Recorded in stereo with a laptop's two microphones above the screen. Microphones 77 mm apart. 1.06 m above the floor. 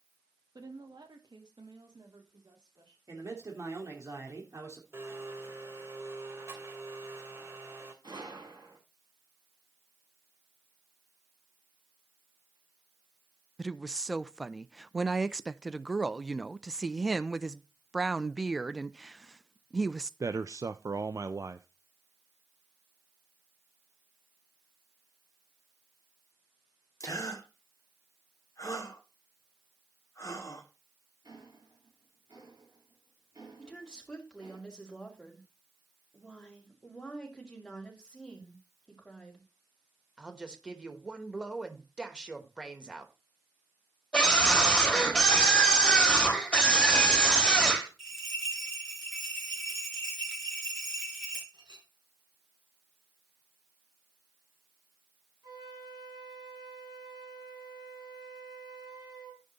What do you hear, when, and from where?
0.6 s a woman speaking: 55° right (ahead or behind), 1.0 m; by 3.0 s 85° right, 3.5 m
3.1 s a man speaking: 40° right (ahead or behind), 2.5 m
4.9 s a blender: 35° right (ahead or behind), 2.5 m
8.0 s a gunshot: 85° right, 5.5 m
13.6 s a woman speaking: 10° right (ahead or behind), 0.5 m
20.2 s a man speaking: 45° right (ahead or behind), 0.5 m
27.0 s a gasp: 40° left (ahead or behind), 2.5 m
31.2 s ticking: 70° right (ahead or behind), 5.5 m
33.6 s a woman speaking: 10° left (ahead or behind), 4.5 m
40.2 s a man speaking: 10° right (ahead or behind), 1.1 m
44.1 s a scream: 10° left (ahead or behind), 4.5 m
48.0 s a bell: centre (ahead or behind), 4 m
51.5 s a clink: 80° right, 6 m
55.4 s a flute: 75° right (ahead or behind), 6.5 m